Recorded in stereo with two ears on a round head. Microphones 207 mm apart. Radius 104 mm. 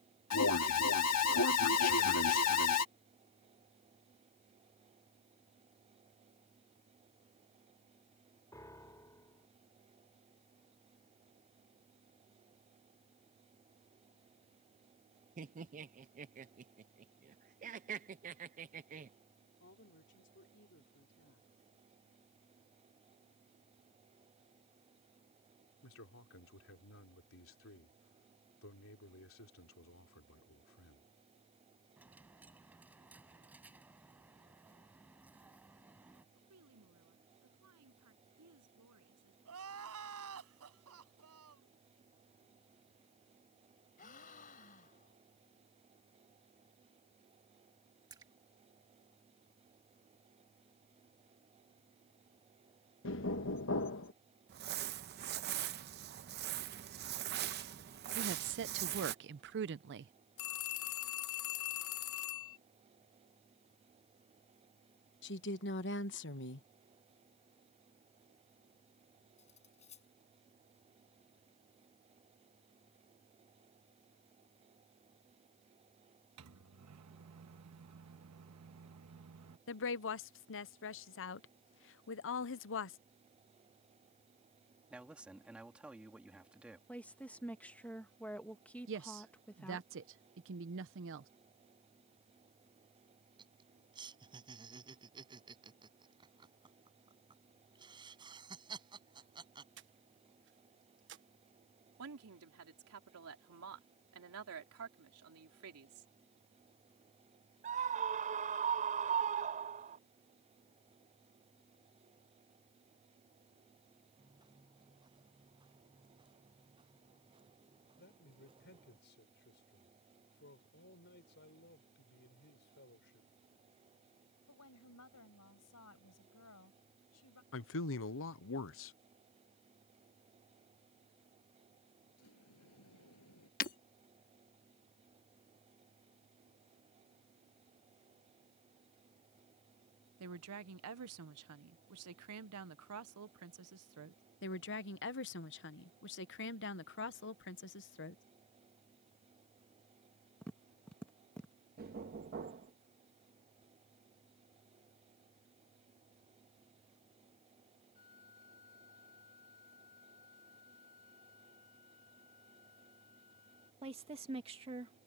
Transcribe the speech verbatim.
All the merchants were eager for attack. Mister Hawkins would have none but these three, though neighborly assistance was offered by old friend. Clearly, Marilla, the flying part is glorious. Oh! They had set to work imprudently. She did not answer me. The brave wasp's nest rushes out with all his wasps. Now listen, and I will tell you what you have to do. Place this mixture where it will keep yes, hot without... Yes, that's it. It can be nothing else. One kingdom had its capital at Hamath, and another at Carchemish on the Euphrates. I love to be in his fellowship. But when her mother-in-law saw it was a girl, she... I'm feeling a lot worse. They were dragging ever so much honey, which they crammed down the cross little princess's throat. They were dragging ever so much honey, which they crammed down the cross little princess's throat. Place this mixture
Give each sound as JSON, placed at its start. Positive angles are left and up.
{"t": 0.3, "sound": "an alarm", "side_deg": 75}
{"t": 8.5, "sound": "a piano", "side_deg": 15}
{"t": 15.4, "sound": "laughter", "side_deg": -35}
{"t": 19.6, "sound": "a woman speaking", "side_deg": 50}
{"t": 25.8, "sound": "a man speaking", "side_deg": 65}
{"t": 32.0, "sound": "a dropped coin", "side_deg": -5}
{"t": 36.4, "sound": "a woman speaking", "side_deg": -75}
{"t": 39.5, "sound": "crying", "side_deg": -75}
{"t": 44.0, "sound": "a gasp", "side_deg": 35}
{"t": 48.1, "sound": "a splash", "side_deg": -15}
{"t": 53.0, "sound": "knocking", "side_deg": 55}
{"t": 54.5, "sound": "crumpling", "side_deg": -45}
{"t": 58.1, "sound": "a woman speaking", "side_deg": -50}
{"t": 60.4, "sound": "a phone ringing", "side_deg": 70}
{"t": 65.2, "sound": "a woman speaking", "side_deg": 50}
{"t": 69.4, "sound": "cutlery clinking", "side_deg": 30}
{"t": 76.4, "sound": "a microwave", "side_deg": -75}
{"t": 79.7, "sound": "a woman speaking", "side_deg": 60}
{"t": 84.9, "sound": "a man speaking", "side_deg": -5}
{"t": 86.9, "sound": "a woman speaking", "side_deg": 5}
{"t": 88.9, "sound": "a woman speaking", "side_deg": -55}
{"t": 93.4, "sound": "laughter", "side_deg": -20}
{"t": 99.8, "sound": "breathing", "side_deg": -55}
{"t": 102.0, "sound": "a woman speaking", "side_deg": -70}
{"t": 107.6, "sound": "a scream", "side_deg": -35}
{"t": 114.2, "sound": "footsteps", "side_deg": -20}
{"t": 118.0, "sound": "a man speaking", "side_deg": 50}
{"t": 124.5, "sound": "a woman speaking", "side_deg": 75}
{"t": 127.5, "sound": "a man speaking", "side_deg": 60}
{"t": 132.2, "sound": "a sliding door", "side_deg": 75}
{"t": 133.6, "sound": "breaking glass", "side_deg": 40}
{"t": 140.2, "sound": "a woman speaking", "side_deg": -75}
{"t": 144.4, "sound": "a woman speaking", "side_deg": 50}
{"t": 150.4, "sound": "tapping", "side_deg": 5}
{"t": 151.8, "sound": "knocking", "side_deg": -40}
{"t": 157.9, "sound": "a flute", "side_deg": 35}
{"t": 163.8, "sound": "a woman speaking", "side_deg": -25}